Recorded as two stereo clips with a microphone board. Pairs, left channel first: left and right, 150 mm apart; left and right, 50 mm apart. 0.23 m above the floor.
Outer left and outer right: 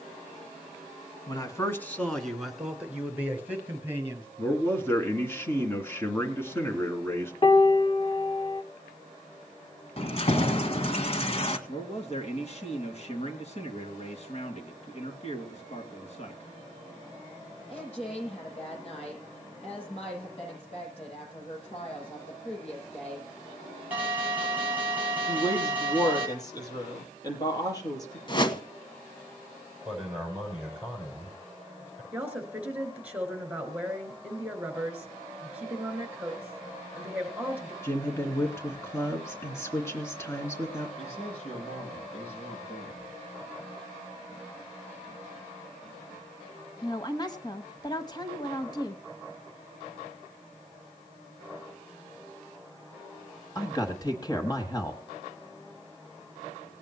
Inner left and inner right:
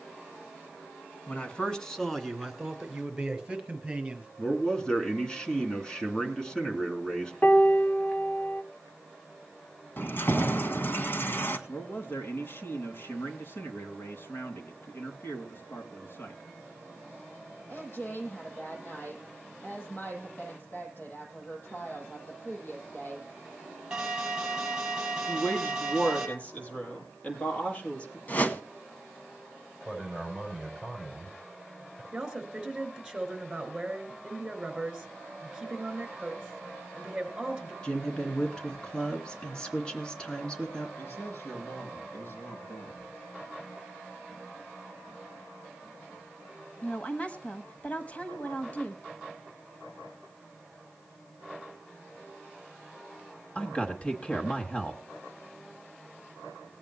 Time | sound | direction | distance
1.3 | a man speaking | 30° left (ahead or behind) | 1.7 m
4.4 | a man speaking | 15° left (ahead or behind) | 2.5 m
7.4 | a piano | 40° left (ahead or behind) | 0.5 m
10.0 | keys jangling | 45° left (ahead or behind) | 1.6 m
11.7 | a man speaking | 50° left (ahead or behind) | 2.5 m
17.7 | a woman speaking | 45° left (ahead or behind) | 8.5 m
23.9 | an alarm | 10° right (ahead or behind) | 6 m
25.3 | a woman speaking | 25° left (ahead or behind) | 5.5 m
28.3 | a whoosh | 35° left (ahead or behind) | 1.4 m
29.9 | a man speaking | 5° right (ahead or behind) | 7 m
32.1 | a woman speaking | 10° right (ahead or behind) | 3.5 m
37.8 | a woman speaking | 20° left (ahead or behind) | 2.5 m
41.0 | a man speaking | 50° left (ahead or behind) | 7 m
46.8 | a woman speaking | 30° left (ahead or behind) | 1.2 m
53.5 | a man speaking | 25° left (ahead or behind) | 1.4 m